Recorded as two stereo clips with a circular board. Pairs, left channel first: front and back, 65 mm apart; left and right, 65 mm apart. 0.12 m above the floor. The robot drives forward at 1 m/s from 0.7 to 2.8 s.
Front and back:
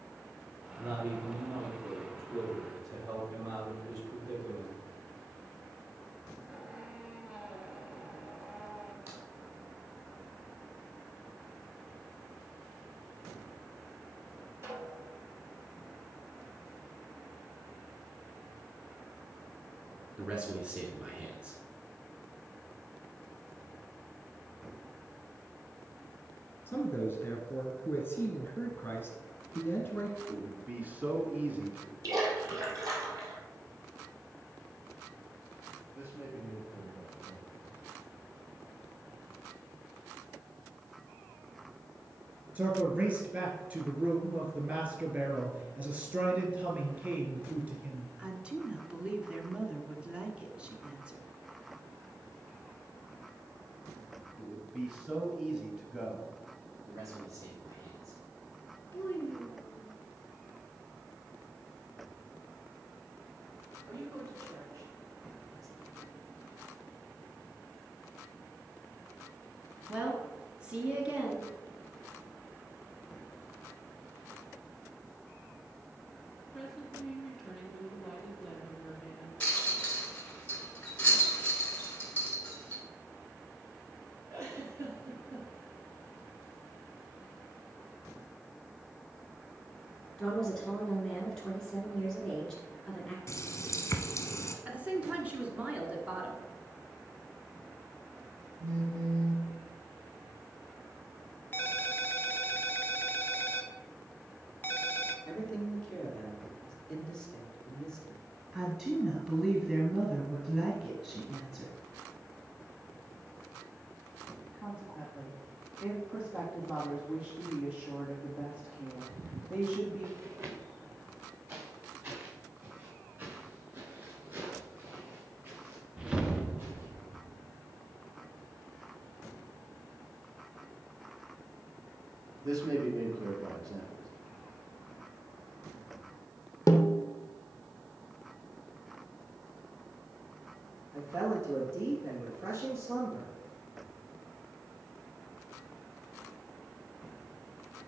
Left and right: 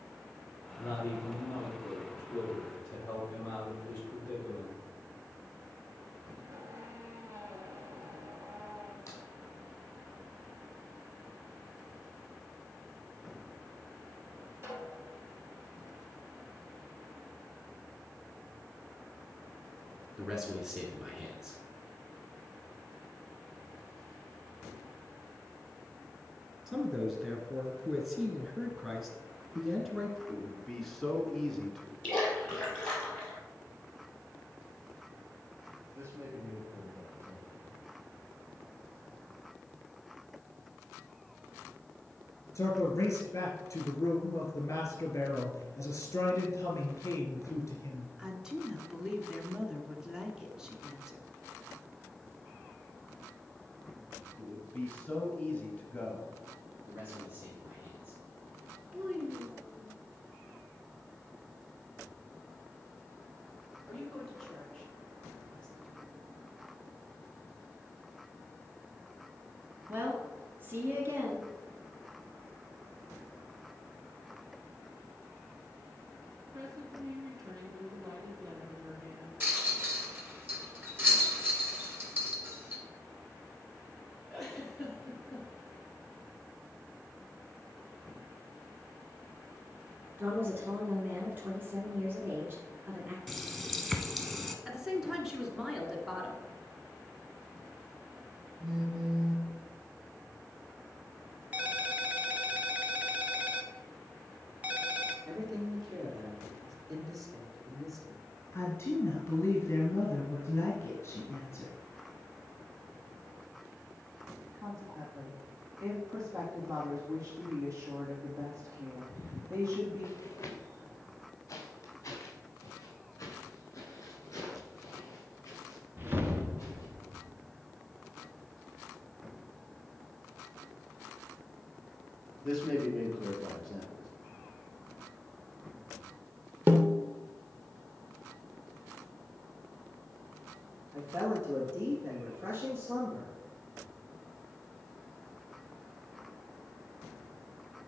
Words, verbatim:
나비군님하고도 주로 제가 대마하고 싶을 때고요. The rest will be safe in my hands. Some of those, therefore, who had seen and heard Christ began to write. It would be so easy to. This may be new for me. Tarko raced back to the room of the master barrel as a strident humming came through to him. I do not believe their mother would like it, she answered. It would be so easy to go. The rest will be safe in my hands. Are you going to church? Well, see you again. Presently returning with a lighted letter in her hand. Don was a tall young man of twenty-seven years of age, of an act. At the same time, she was mild at bottom. Everything we care about is in this step in this step. I do not believe their mother would like it, she answered. Consequently, if prospective mothers wish to be assured of the best care, they should be This may be made clear by example. I fell into a deep and refreshing slumber.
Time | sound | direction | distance
0.8 | a man speaking | 130° left | 3.5 m
6.5 | a squeak | 110° right | 1.2 m
9.1 | a crack | 135° left | 3.5 m
14.6 | a snare drum | 135° right | 3 m
20.2 | a man speaking | 155° right | 1.3 m
26.7 | a man speaking | 10° right | 1.5 m
30.3 | a man speaking | 170° left | 1.1 m
32.0 | a splash | 160° left | 3 m
35.9 | a man speaking | 125° right | 3 m
42.5 | a man speaking | 125° left | 3 m
48.2 | a woman speaking | 150° right | 1.1 m
54.4 | a man speaking | 120° left | 1.8 m
56.9 | a man speaking | 155° right | 3.5 m
58.9 | a child speaking | 45° right | 1.1 m
63.9 | a woman speaking | 165° left | 3 m
69.9 | a woman speaking | 115° right | 2.0 m
76.5 | a woman speaking | 90° right | 3.5 m
79.4 | a rattle | 55° right | 1.9 m
84.3 | a giggle | 175° left | 2.5 m
90.2 | a woman speaking | 75° right | 1.3 m
93.3 | a running tap | 5° right | 1.0 m
94.7 | a woman speaking | 160° right | 1.3 m
98.6 | a phone buzzing | straight behind | 3.5 m
101.5 | a ringtone | 40° right | 0.7 m
105.2 | a man speaking | 75° right | 2.5 m
108.5 | a woman speaking | 115° left | 1.5 m
114.5 | a woman speaking | 110° right | 3.5 m
119.1 | footsteps | 145° left | 0.5 m
126.0 | a whoosh | 110° right | 0.9 m
132.4 | a man speaking | 170° left | 2.5 m
136.7 | a snare drum | 35° right | 0.7 m
140.9 | a man speaking | 140° right | 3 m